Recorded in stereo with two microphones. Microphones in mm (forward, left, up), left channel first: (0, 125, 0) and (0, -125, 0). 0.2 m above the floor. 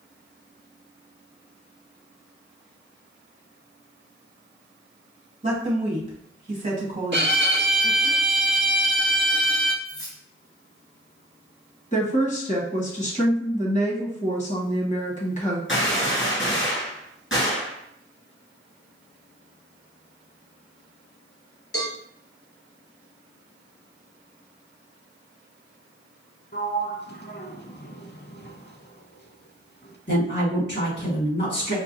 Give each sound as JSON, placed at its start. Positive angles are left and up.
{"t": 5.4, "sound": "a woman speaking", "side_deg": -30, "distance_m": 1.3}
{"t": 7.1, "sound": "a violin", "side_deg": -45, "distance_m": 0.5}
{"t": 9.8, "sound": "keys jangling", "side_deg": 65, "distance_m": 2.5}
{"t": 11.9, "sound": "a woman speaking", "side_deg": 30, "distance_m": 1.3}
{"t": 15.7, "sound": "a gunshot", "side_deg": 55, "distance_m": 2.5}
{"t": 21.7, "sound": "a cowbell", "side_deg": 65, "distance_m": 1.7}
{"t": 26.5, "sound": "a sliding door", "side_deg": 45, "distance_m": 0.6}
{"t": 30.1, "sound": "a woman speaking", "side_deg": 45, "distance_m": 1.9}